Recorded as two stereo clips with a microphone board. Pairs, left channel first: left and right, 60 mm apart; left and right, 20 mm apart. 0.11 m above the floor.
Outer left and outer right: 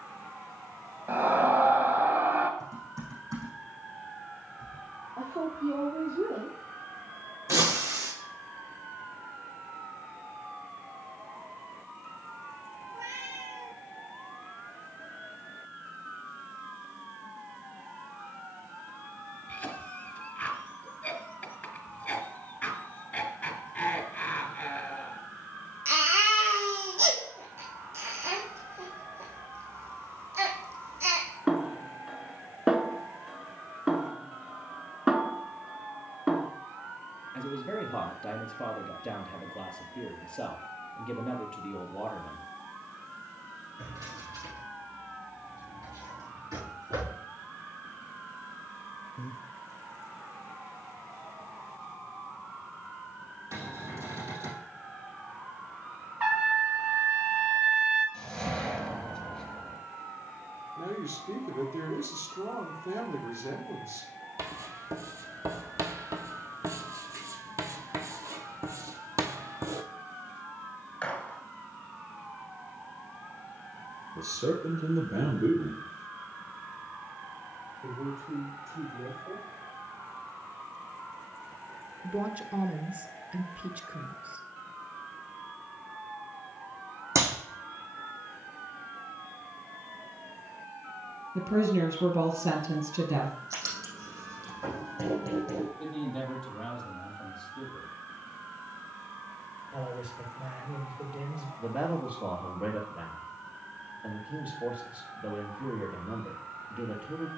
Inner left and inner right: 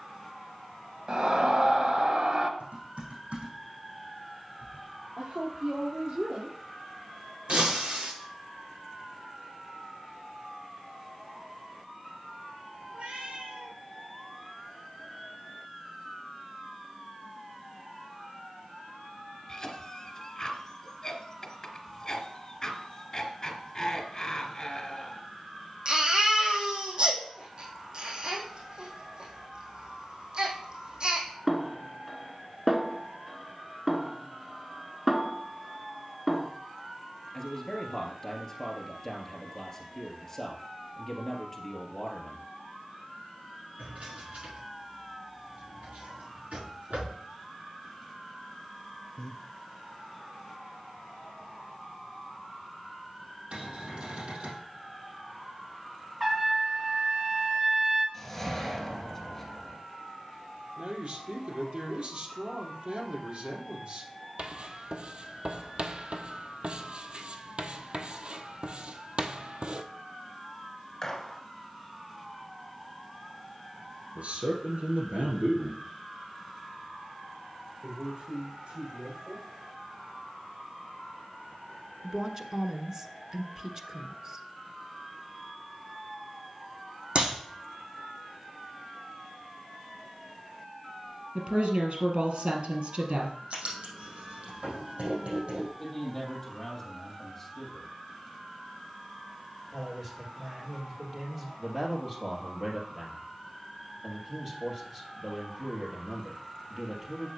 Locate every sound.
1.1 s a scream: 40° right (ahead or behind), 1.6 m
2.6 s typing on a keyboard: 75° right (ahead or behind), 5 m
5.2 s a woman speaking: 55° right (ahead or behind), 2.5 m
7.5 s breaking glass: 65° right (ahead or behind), 3.5 m
12.9 s a cat meowing: 65° right (ahead or behind), 6 m
19.5 s a cough: 25° left (ahead or behind), 1.8 m
25.9 s a baby crying: 45° right (ahead or behind), 3 m
31.5 s a snare drum: 10° right (ahead or behind), 0.8 m
37.3 s a man speaking: 15° left (ahead or behind), 2.5 m
43.8 s a drawer: 85° right, 6 m
49.2 s breathing: 30° left (ahead or behind), 0.6 m
53.5 s a cupboard door: 60° right (ahead or behind), 4.5 m
56.2 s a trumpet: 20° right (ahead or behind), 2.5 m
58.1 s a whoosh: 10° left (ahead or behind), 3.5 m
60.8 s a man speaking: 55° right (ahead or behind), 2.5 m
64.4 s writing: 65° right (ahead or behind), 0.9 m
71.0 s a gunshot: 25° left (ahead or behind), 1.8 m
74.2 s a man speaking: 75° right (ahead or behind), 4 m
77.8 s a man speaking: 65° right (ahead or behind), 5.5 m
82.0 s a woman speaking: 30° right (ahead or behind), 1.2 m
87.2 s a clap: 60° right (ahead or behind), 4 m
91.3 s a woman speaking: 60° right (ahead or behind), 3 m
93.5 s writing: 70° right (ahead or behind), 5 m
95.8 s a man speaking: 5° left (ahead or behind), 3 m
99.7 s a man speaking: 15° right (ahead or behind), 3.5 m
101.6 s a man speaking: 25° right (ahead or behind), 3 m